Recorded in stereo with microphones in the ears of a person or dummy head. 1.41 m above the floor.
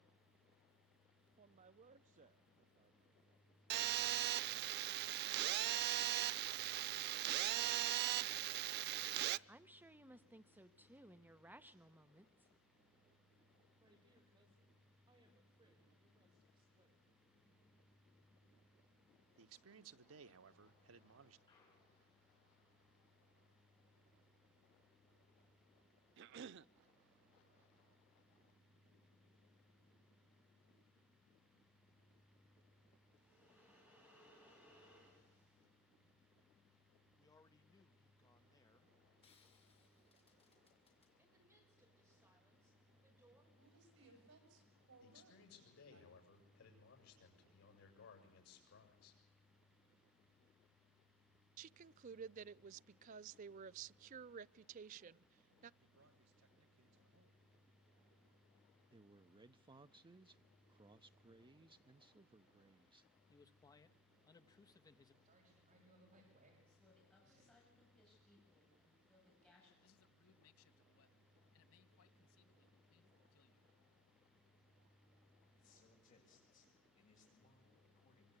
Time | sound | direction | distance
1.4 | a man speaking | 40° right (ahead or behind) | 0.6 m
3.7 | a phone buzzing | 60° right (ahead or behind) | 0.6 m
9.5 | a woman speaking | 10° right (ahead or behind) | 0.7 m
13.8 | a woman speaking | 20° right (ahead or behind) | 7 m
19.4 | a man speaking | 80° right | 0.9 m
21.5 | a clunk | 30° left (ahead or behind) | 9.5 m
26.2 | a cough | 60° right (ahead or behind) | 0.6 m
33.1 | breathing | 5° right (ahead or behind) | 9.5 m
37.2 | a man speaking | 20° left (ahead or behind) | 1.2 m
39.2 | frying | 35° left (ahead or behind) | 2.5 m
41.2 | a woman speaking | 10° right (ahead or behind) | 7.5 m
43.5 | a woman speaking | 70° right (ahead or behind) | 7.5 m
45.0 | a man speaking | 80° left | 7 m
51.6 | a woman speaking | 45° right (ahead or behind) | 0.5 m
55.8 | a man speaking | 80° right | 2 m
58.9 | a man speaking | 20° right (ahead or behind) | 0.8 m
63.3 | a man speaking | 25° left (ahead or behind) | 1.2 m
65.2 | a man speaking | 40° right (ahead or behind) | 6.5 m
66.7 | a woman speaking | 10° left (ahead or behind) | 8.5 m
69.8 | a man speaking | 75° left (ahead or behind) | 2 m
75.5 | a man speaking | 45° left (ahead or behind) | 6.5 m